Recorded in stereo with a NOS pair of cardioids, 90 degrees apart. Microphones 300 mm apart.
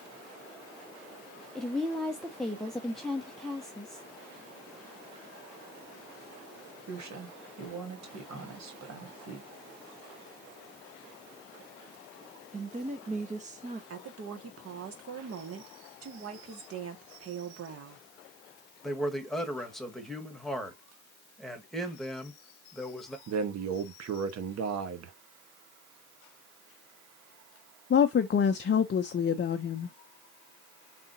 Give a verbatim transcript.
It realized the fables of enchanted castles. Yusha, you wanted to be honest, but I'm afraid. And then it made a sound. At the door he paused for a moment to wipe his damp, pale brow. They were the utterance of the human heart, and in them there was... No- then the old Puritan died. Lawford glanced helplessly about him.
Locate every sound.
1.6 s a woman speaking: straight ahead, 0.8 m
6.9 s a woman speaking: 65° right, 3 m
12.5 s a woman speaking: 25° right, 1.1 m
13.9 s a woman speaking: 50° right, 1.9 m
18.8 s a man speaking: straight ahead, 1.6 m
23.3 s a man speaking: 60° right, 1.3 m
27.9 s a woman speaking: 40° left, 0.7 m